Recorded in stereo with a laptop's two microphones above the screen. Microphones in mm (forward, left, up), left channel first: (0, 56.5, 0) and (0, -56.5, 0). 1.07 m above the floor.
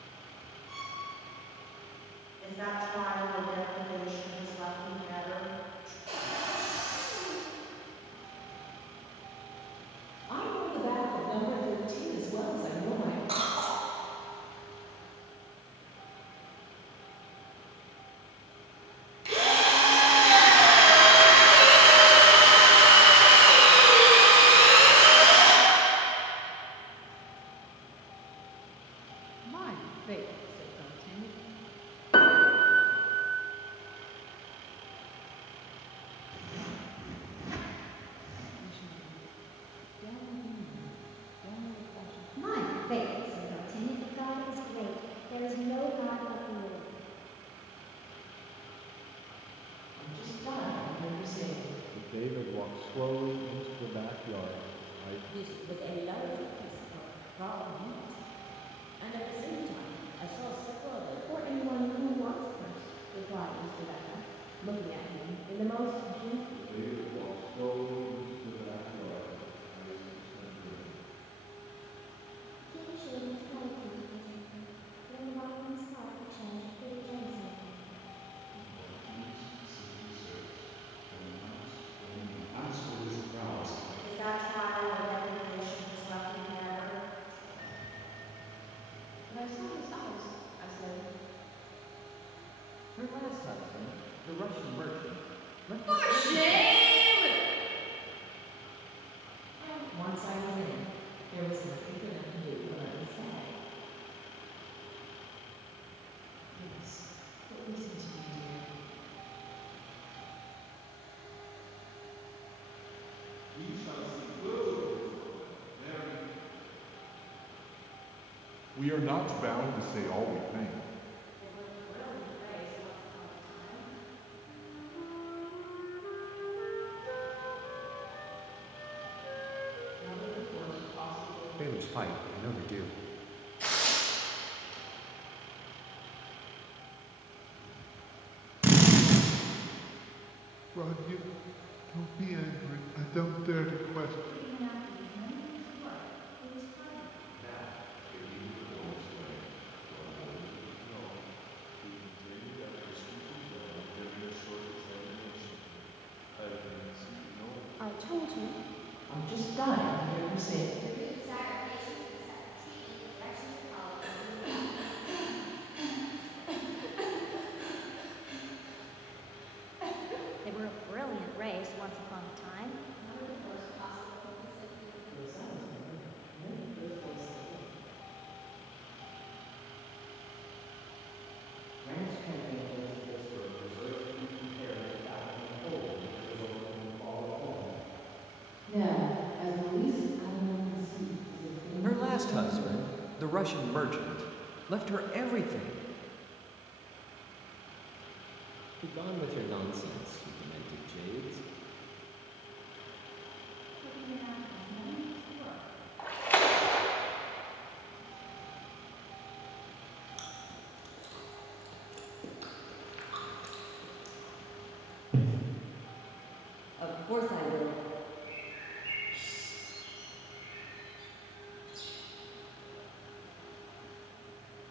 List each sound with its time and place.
0.7 s a violin: centre (ahead or behind), 1.9 m
2.4 s a woman speaking: 5° right (ahead or behind), 2 m
6.1 s a cupboard door: 65° right (ahead or behind), 1.4 m
10.3 s a woman speaking: 45° left (ahead or behind), 1.5 m
13.3 s a cough: 60° right (ahead or behind), 1.2 m
19.2 s a drill: 60° right (ahead or behind), 1.5 m
29.4 s a woman speaking: 10° left (ahead or behind), 0.9 m
32.1 s a piano: 40° left (ahead or behind), 0.6 m
36.3 s a zipper: 30° right (ahead or behind), 0.8 m
38.6 s a woman speaking: 55° left (ahead or behind), 1.0 m
42.4 s a woman speaking: 5° left (ahead or behind), 1.6 m
44.1 s a woman speaking: 60° left (ahead or behind), 0.9 m
50.0 s a woman speaking: 35° left (ahead or behind), 2 m
51.9 s a man speaking: 55° right (ahead or behind), 0.6 m
55.3 s a woman speaking: 50° right (ahead or behind), 1.1 m
61.3 s a woman speaking: 25° right (ahead or behind), 0.5 m
66.5 s a man speaking: 75° right (ahead or behind), 1.7 m
72.6 s a woman speaking: 25° left (ahead or behind), 0.7 m
78.5 s a man speaking: 20° left (ahead or behind), 1.1 m
82.5 s a man speaking: 75° right (ahead or behind), 1.6 m
84.0 s a woman speaking: 45° left (ahead or behind), 1.7 m
87.4 s a microwave: 60° right (ahead or behind), 2.0 m
89.3 s a woman speaking: 10° left (ahead or behind), 2.5 m
93.0 s a man speaking: 10° right (ahead or behind), 0.6 m
95.9 s a shout: 10° right (ahead or behind), 2.5 m
99.6 s a woman speaking: 50° right (ahead or behind), 1.2 m
106.5 s a woman speaking: 70° right (ahead or behind), 1.5 m
113.5 s a man speaking: 60° right (ahead or behind), 2.5 m
118.8 s a man speaking: 10° right (ahead or behind), 1.0 m
121.4 s a woman speaking: 25° left (ahead or behind), 2.5 m
124.5 s a flute: 30° left (ahead or behind), 0.6 m
130.0 s a woman speaking: 5° right (ahead or behind), 3 m
131.6 s a man speaking: 20° right (ahead or behind), 0.5 m
133.6 s tearing paper: 15° left (ahead or behind), 1.5 m
138.6 s a drill: 20° right (ahead or behind), 0.5 m
140.8 s a man speaking: 10° left (ahead or behind), 0.8 m
144.2 s a woman speaking: 25° right (ahead or behind), 2.5 m
147.3 s a man speaking: 15° right (ahead or behind), 2.5 m
150.8 s a man speaking: 45° left (ahead or behind), 1.4 m
157.8 s a woman speaking: 15° right (ahead or behind), 0.6 m
159.1 s a woman speaking: 20° left (ahead or behind), 1.2 m
160.7 s a woman speaking: 15° right (ahead or behind), 1.4 m
164.0 s breathing: 10° right (ahead or behind), 1.5 m
170.4 s a woman speaking: 5° right (ahead or behind), 0.5 m
173.0 s a woman speaking: 65° right (ahead or behind), 2.5 m
175.1 s a man speaking: 30° left (ahead or behind), 1.8 m
181.8 s a man speaking: 5° left (ahead or behind), 1.9 m
188.7 s a woman speaking: 25° right (ahead or behind), 1.9 m
191.8 s a man speaking: centre (ahead or behind), 0.8 m
198.8 s a man speaking: 65° right (ahead or behind), 0.7 m
203.8 s a woman speaking: 65° right (ahead or behind), 1.4 m
206.0 s a splash: 15° left (ahead or behind), 0.7 m
210.2 s chewing: 75° right (ahead or behind), 0.8 m
216.8 s a woman speaking: 75° left (ahead or behind), 1.1 m
218.2 s a bird: 45° right (ahead or behind), 2.5 m